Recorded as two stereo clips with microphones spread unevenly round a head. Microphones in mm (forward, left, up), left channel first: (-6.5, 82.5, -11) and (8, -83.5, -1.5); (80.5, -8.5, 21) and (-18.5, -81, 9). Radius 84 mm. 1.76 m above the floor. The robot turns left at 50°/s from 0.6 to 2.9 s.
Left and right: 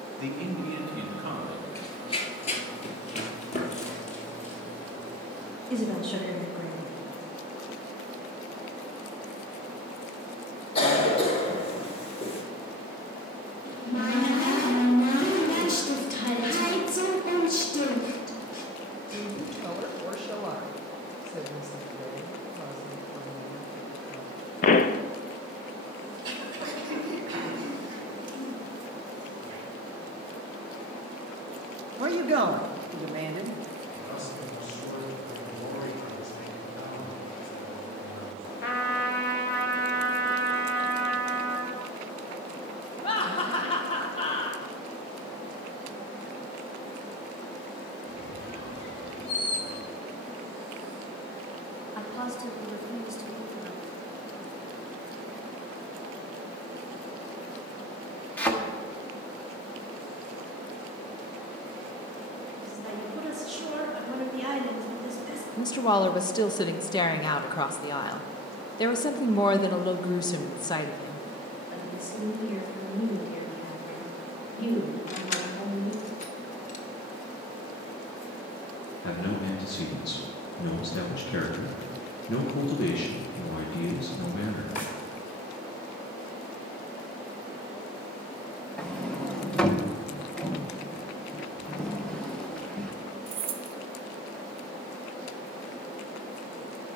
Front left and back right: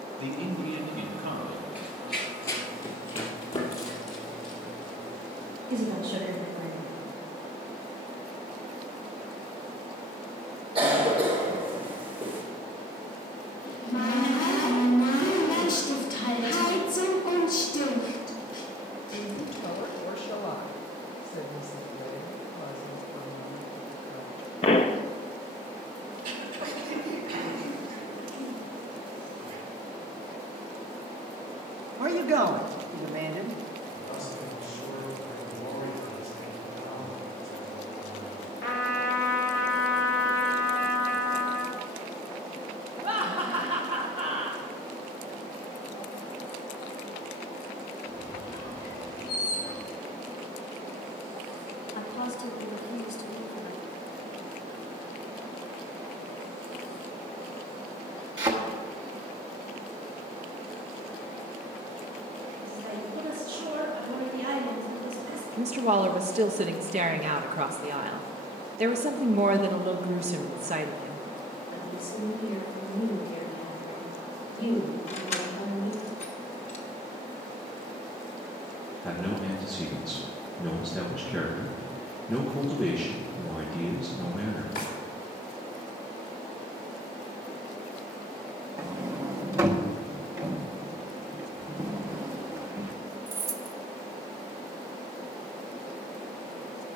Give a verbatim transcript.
The Indian in Common. Isabel shook her head gravely. Mein Stift halt. Heizung und Stift. Color or shall I? Said Missus Gray, pausing for a moment. Where are you going? He demanded. Mister Waller was still sitting staring out across the aisle. There was something more than a little gruesome in the sight of him. But it's new here for you, dear. You, have no antecedents, no established character, no cultivation, no ideas, no manner.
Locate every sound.
0.2 s a man speaking: 100° right, 2.5 m; by 1.6 s 155° right, 2.5 m
1.8 s running footsteps: 140° left, 1.8 m; by 6.2 s 50° left, 4.5 m
5.7 s a woman speaking: 175° right, 1.8 m
10.8 s a cough: 155° left, 1.9 m
13.6 s a cupboard door: 55° left, 2.5 m
19.1 s a woman speaking: 5° left, 1.1 m
24.6 s a pop: 65° left, 0.5 m
26.1 s throat clearing: 150° right, 2 m
32.0 s a man speaking: 135° right, 0.9 m
33.9 s a man speaking: 70° left, 6 m
38.6 s a trumpet: 65° left, 1.8 m
43.0 s laughter: 155° left, 1.5 m
48.1 s a squeak: 70° left, 6 m
52.0 s a woman speaking: 20° left, 2 m
58.4 s a thud: 175° left, 1.3 m
62.6 s a woman speaking: 175° right, 3 m
65.6 s a woman speaking: 160° left, 0.8 m
71.7 s a woman speaking: 50° left, 3.5 m
75.1 s keys jangling: 55° left, 1.2 m
79.0 s a man speaking: 115° left, 1.4 m
84.8 s a drawer: 50° left, 3 m
88.8 s a sliding door: straight behind, 0.8 m
93.3 s keys jangling: 95° right, 1.1 m